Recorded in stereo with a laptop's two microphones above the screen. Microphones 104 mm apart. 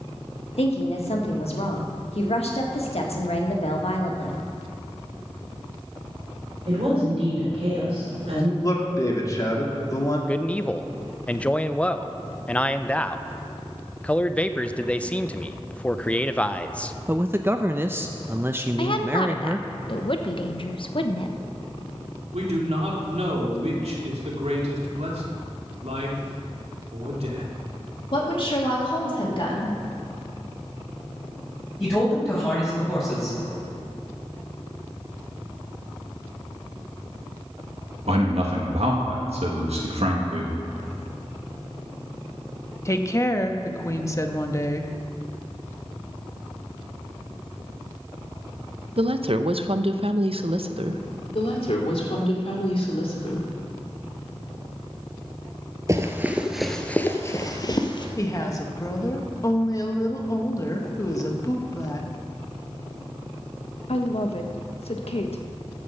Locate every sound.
0.6 s a woman speaking: 70° left (ahead or behind), 1.7 m
6.7 s a woman speaking: 65° right (ahead or behind), 4.5 m
8.6 s a man speaking: 35° left (ahead or behind), 2.5 m
10.3 s a man speaking: 10° left (ahead or behind), 0.6 m
17.1 s a man speaking: 20° right (ahead or behind), 0.6 m
18.8 s a woman speaking: 50° left (ahead or behind), 0.9 m
22.3 s a man speaking: 75° right (ahead or behind), 2.5 m
28.1 s a woman speaking: 50° left (ahead or behind), 2.5 m
31.8 s a man speaking: 20° left (ahead or behind), 5 m
38.1 s a man speaking: 75° right (ahead or behind), 1.4 m
42.9 s a woman speaking: 30° left (ahead or behind), 1.1 m
49.0 s a woman speaking: 60° right (ahead or behind), 0.6 m
51.3 s a woman speaking: 65° left (ahead or behind), 3 m
55.9 s running footsteps: 30° right (ahead or behind), 1.2 m; by 58.1 s 45° left (ahead or behind), 1.6 m
58.2 s a woman speaking: 30° left (ahead or behind), 1.2 m
63.9 s a woman speaking: 70° left (ahead or behind), 1.2 m